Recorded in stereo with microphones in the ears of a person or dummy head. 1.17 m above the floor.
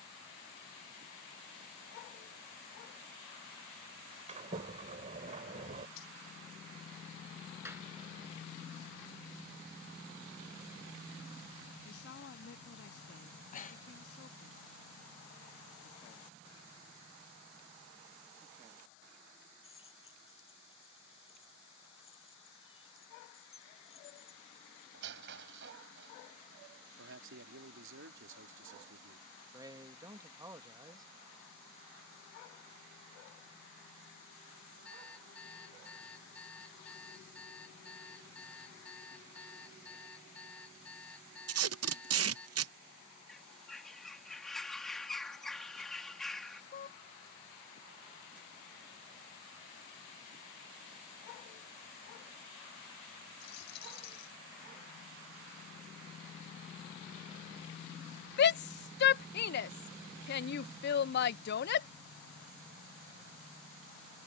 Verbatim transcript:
You saw or admit what I said. Everything's so peaceful. Okay. Okay. Perhaps he had really deserved his hostess's rebuke. Ray, don't apologize. Mister Penis, can you fill my donut?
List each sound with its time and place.
4.3 s a sliding door: 40° right (ahead or behind)
6.0 s keys jangling: 65° left (ahead or behind)
7.7 s a clap: 15° right (ahead or behind)
11.8 s a woman speaking: 70° left (ahead or behind)
13.5 s breathing: 40° left (ahead or behind)
19.6 s a drill: 25° left (ahead or behind)
24.9 s a squeak: 60° right (ahead or behind)
27.0 s a man speaking: 70° right (ahead or behind)
29.5 s a man speaking: 25° right (ahead or behind)
34.9 s an alarm clock: 10° left (ahead or behind)
41.5 s tape being pulled: 75° right (ahead or behind)
43.3 s a bird: centre (ahead or behind)
46.7 s a car horn: 40° left (ahead or behind)
53.4 s a dropped coin: 60° left (ahead or behind)
58.4 s a shout: 50° left (ahead or behind)